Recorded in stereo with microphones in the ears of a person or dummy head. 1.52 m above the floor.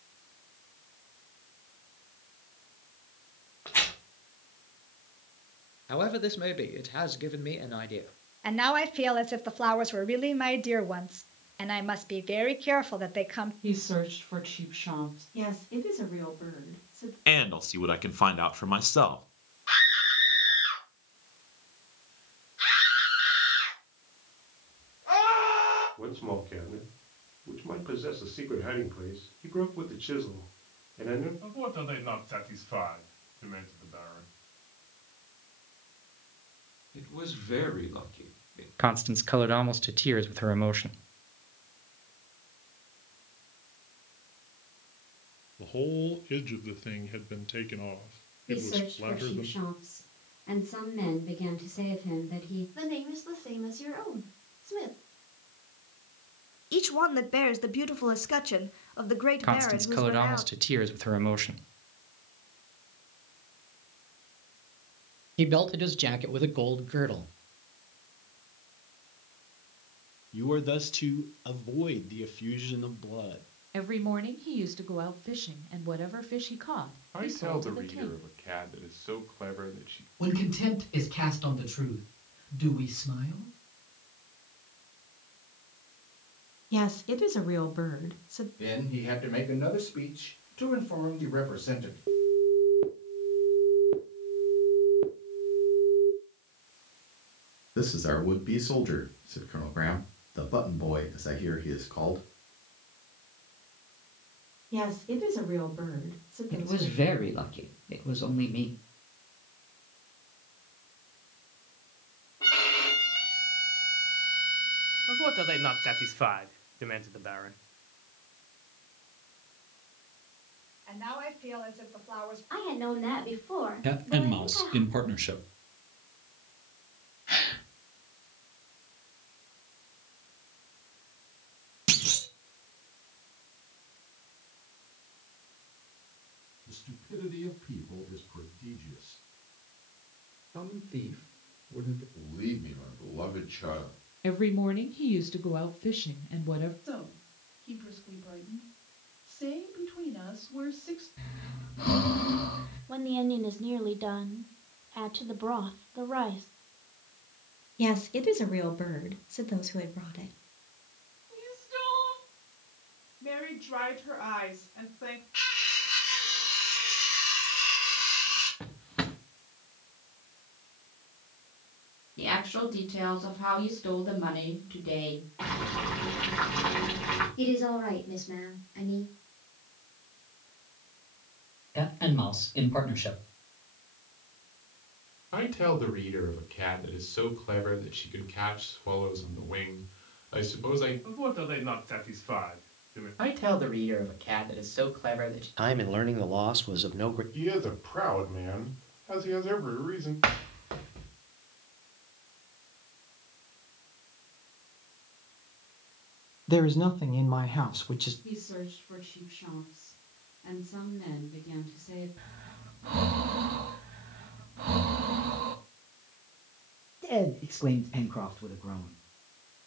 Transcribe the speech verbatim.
However this may be, it has given me an idea. And now I feel as if the flowers were really my dear ones, and I must be very careful that they come. He searched for cheap shops. Yes, it is a real bird. A... And I'll see what I can find out for myself. One small cabinet, which might possess a secret hiding place. He broke with the chisel, and I knew... Of what are they not satisfied? Demanded the Baron. It was very lucky. Constance colored almost to tears with her emotion. The whole edge of the thing had been taken off. He it was searched for cheap than... shops, and some men began to say of him that he... The name is the same as your own, Smith. Each one that bears the beautiful escutcheon of the great Baron. Constance colored almost to tears with her emotion. He belted his jacket with a gold girdle. You are thus to avoid the effusion of blood. Every morning he used to go out fishing, and whatever fish he caught, I he tell the, the reader king. Of a cat that is so clever that she... When contempt is cast on the truth, do we smile? Yes, it is a real bird. So then he had to make another speech to inform the representative. This is our would-be soldier, said Colonel Graham. The button boy, as I hear he is called. Yes, it is a real bird. It was very lucky. It was only me. Of what are they not satisfied? Demanded the Baron. And now I feel as if the flowers... I had known that before. Cat and mouse in partnership. The stupidity of people is prodigious. Common thief wouldn't... Believe me, my beloved child. Every morning he used to go out fishing, and whatever... So, he briskly brightened. Say, between us, we're six... When the onion is nearly done, add to the broth the rice. Yes, it is a real bird, said those who had brought it. Please don't! Mary dried her eyes and thanked... The actual details of how he stole the money today. It is all right, Miss Ma'am. I mean... Cat and mouse in partnership. I tell the reader of a cat that is so clever that she can catch swallows on the wing. I suppose I... Of what are they not satisfied? I tell the reader of a cat that is so clever that she... Time in learning the loss was of no great... He is a proud man, as he has every reason... There is nothing in my house which is... He searched for cheap shops, and some men began to say... Dead! Exclaimed Pencroft with a groan.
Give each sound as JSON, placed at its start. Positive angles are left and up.
{"t": 3.6, "sound": "tearing paper", "side_deg": 10, "distance_m": 1.7}
{"t": 5.9, "sound": "a man speaking", "side_deg": 50, "distance_m": 0.8}
{"t": 8.4, "sound": "a woman speaking", "side_deg": -10, "distance_m": 0.8}
{"t": 13.6, "sound": "a woman speaking", "side_deg": -35, "distance_m": 1.8}
{"t": 15.3, "sound": "a woman speaking", "side_deg": 40, "distance_m": 3.5}
{"t": 17.3, "sound": "a man speaking", "side_deg": 75, "distance_m": 0.6}
{"t": 19.7, "sound": "a scream", "side_deg": 65, "distance_m": 3.0}
{"t": 26.0, "sound": "a man speaking", "side_deg": -10, "distance_m": 2.0}
{"t": 31.4, "sound": "a man speaking", "side_deg": -25, "distance_m": 4.5}
{"t": 36.9, "sound": "a man speaking", "side_deg": 80, "distance_m": 2.5}
{"t": 38.8, "sound": "a man speaking", "side_deg": -15, "distance_m": 0.6}
{"t": 45.6, "sound": "a man speaking", "side_deg": 45, "distance_m": 0.8}
{"t": 48.5, "sound": "a woman speaking", "side_deg": 40, "distance_m": 3.0}
{"t": 52.8, "sound": "a woman speaking", "side_deg": 10, "distance_m": 4.5}
{"t": 56.7, "sound": "a woman speaking", "side_deg": 70, "distance_m": 0.6}
{"t": 59.4, "sound": "a man speaking", "side_deg": -70, "distance_m": 0.9}
{"t": 65.4, "sound": "a man speaking", "side_deg": -60, "distance_m": 0.8}
{"t": 70.3, "sound": "a man speaking", "side_deg": 60, "distance_m": 0.8}
{"t": 73.7, "sound": "a woman speaking", "side_deg": -70, "distance_m": 1.1}
{"t": 77.1, "sound": "a man speaking", "side_deg": -20, "distance_m": 1.4}
{"t": 80.2, "sound": "a man speaking", "side_deg": 80, "distance_m": 4.0}
{"t": 86.7, "sound": "a woman speaking", "side_deg": 70, "distance_m": 1.1}
{"t": 88.6, "sound": "a man speaking", "side_deg": 85, "distance_m": 3.0}
{"t": 92.1, "sound": "an alarm", "side_deg": -35, "distance_m": 0.6}
{"t": 97.8, "sound": "a man speaking", "side_deg": 55, "distance_m": 1.1}
{"t": 104.7, "sound": "a woman speaking", "side_deg": -5, "distance_m": 3.5}
{"t": 106.5, "sound": "a man speaking", "side_deg": 30, "distance_m": 1.1}
{"t": 112.4, "sound": "a violin", "side_deg": 15, "distance_m": 4.0}
{"t": 115.1, "sound": "a man speaking", "side_deg": -50, "distance_m": 0.6}
{"t": 120.9, "sound": "a woman speaking", "side_deg": -15, "distance_m": 4.0}
{"t": 122.5, "sound": "a woman speaking", "side_deg": 10, "distance_m": 4.5}
{"t": 123.8, "sound": "a man speaking", "side_deg": -55, "distance_m": 0.8}
{"t": 127.3, "sound": "a gasp", "side_deg": 45, "distance_m": 2.5}
{"t": 131.9, "sound": "a clunk", "side_deg": -80, "distance_m": 0.9}
{"t": 136.7, "sound": "a man speaking", "side_deg": 85, "distance_m": 4.5}
{"t": 140.5, "sound": "a man speaking", "side_deg": -10, "distance_m": 2.5}
{"t": 142.1, "sound": "a man speaking", "side_deg": 15, "distance_m": 4.0}
{"t": 144.2, "sound": "a woman speaking", "side_deg": 65, "distance_m": 0.7}
{"t": 146.8, "sound": "a woman speaking", "side_deg": 0, "distance_m": 4.5}
{"t": 151.2, "sound": "breathing", "side_deg": 45, "distance_m": 1.6}
{"t": 152.9, "sound": "a woman speaking", "side_deg": -15, "distance_m": 1.1}
{"t": 157.8, "sound": "a woman speaking", "side_deg": 40, "distance_m": 1.4}
{"t": 161.3, "sound": "crying", "side_deg": -70, "distance_m": 3.5}
{"t": 163.2, "sound": "a woman speaking", "side_deg": 80, "distance_m": 3.0}
{"t": 165.3, "sound": "cutlery clinking", "side_deg": 80, "distance_m": 3.0}
{"t": 168.6, "sound": "a drawer", "side_deg": 5, "distance_m": 0.9}
{"t": 172.2, "sound": "a woman speaking", "side_deg": 85, "distance_m": 2.0}
{"t": 175.4, "sound": "boiling", "side_deg": 5, "distance_m": 4.0}
{"t": 177.4, "sound": "a woman speaking", "side_deg": 65, "distance_m": 3.5}
{"t": 181.8, "sound": "a man speaking", "side_deg": 10, "distance_m": 2.5}
{"t": 185.3, "sound": "a man speaking", "side_deg": 80, "distance_m": 3.0}
{"t": 191.0, "sound": "a man speaking", "side_deg": -20, "distance_m": 3.0}
{"t": 193.2, "sound": "a man speaking", "side_deg": -65, "distance_m": 3.0}
{"t": 195.6, "sound": "a man speaking", "side_deg": -40, "distance_m": 0.9}
{"t": 197.3, "sound": "a man speaking", "side_deg": 10, "distance_m": 5.0}
{"t": 200.2, "sound": "a door slam", "side_deg": -40, "distance_m": 1.8}
{"t": 206.5, "sound": "a man speaking", "side_deg": 20, "distance_m": 0.7}
{"t": 208.2, "sound": "a woman speaking", "side_deg": 80, "distance_m": 2.5}
{"t": 212.2, "sound": "breathing", "side_deg": -40, "distance_m": 0.9}
{"t": 217.0, "sound": "a man speaking", "side_deg": 10, "distance_m": 0.8}